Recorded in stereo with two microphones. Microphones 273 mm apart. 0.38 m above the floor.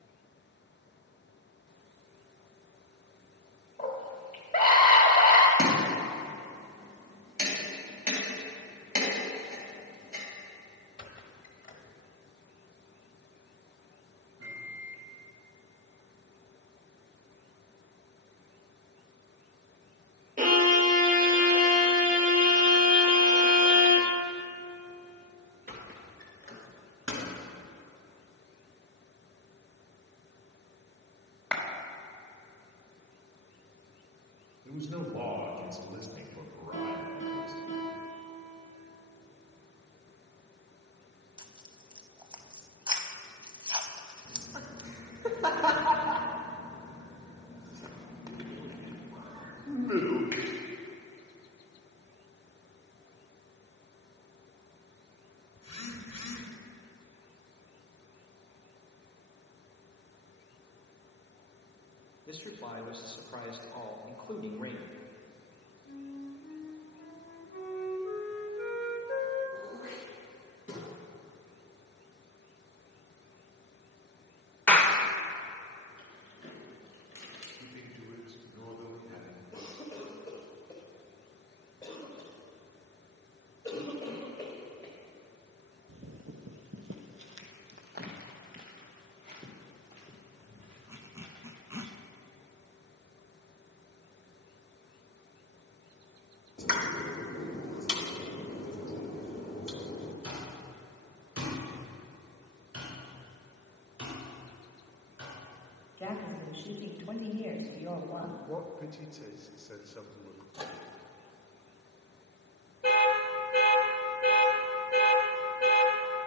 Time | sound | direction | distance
3.8 | a scream | 30° left (ahead or behind) | 1.3 m
5.6 | chopping | 30° right (ahead or behind) | 2 m
11.0 | a squeak | 30° left (ahead or behind) | 1.1 m
14.4 | a microwave | 65° right (ahead or behind) | 1.5 m
20.4 | a violin | 30° right (ahead or behind) | 0.8 m
25.7 | a squeak | 35° right (ahead or behind) | 1.5 m
27.1 | a door slam | 65° right (ahead or behind) | 1.6 m
31.5 | a clap | 5° left (ahead or behind) | 1.1 m
34.6 | a man speaking | 35° right (ahead or behind) | 1.4 m
36.7 | a piano | 45° right (ahead or behind) | 2.5 m
41.4 | tearing paper | 15° right (ahead or behind) | 0.5 m
44.2 | laughter | 15° right (ahead or behind) | 0.9 m
50.3 | a finger snap | 45° right (ahead or behind) | 2.0 m
55.6 | a phone buzzing | 65° left (ahead or behind) | 0.9 m
62.3 | a man speaking | 15° left (ahead or behind) | 0.9 m
65.8 | a flute | 40° left (ahead or behind) | 0.9 m
69.5 | throat clearing | 55° right (ahead or behind) | 3 m
74.7 | a clap | 5° left (ahead or behind) | 0.8 m
76.0 | keys jangling | 45° right (ahead or behind) | 1.9 m
77.6 | a man speaking | 70° right (ahead or behind) | 2.5 m
79.5 | a cough | 15° left (ahead or behind) | 1.0 m
85.9 | footsteps | 55° right (ahead or behind) | 0.6 m
90.9 | a zipper | 10° right (ahead or behind) | 0.6 m
96.6 | a pop | 35° left (ahead or behind) | 1.1 m
100.2 | an alarm clock | 65° right (ahead or behind) | 3 m
106.0 | a woman speaking | 10° left (ahead or behind) | 1.5 m
108.5 | a man speaking | centre (ahead or behind) | 0.9 m
110.5 | a microwave | 20° right (ahead or behind) | 0.9 m
112.8 | an alarm | 35° left (ahead or behind) | 1.1 m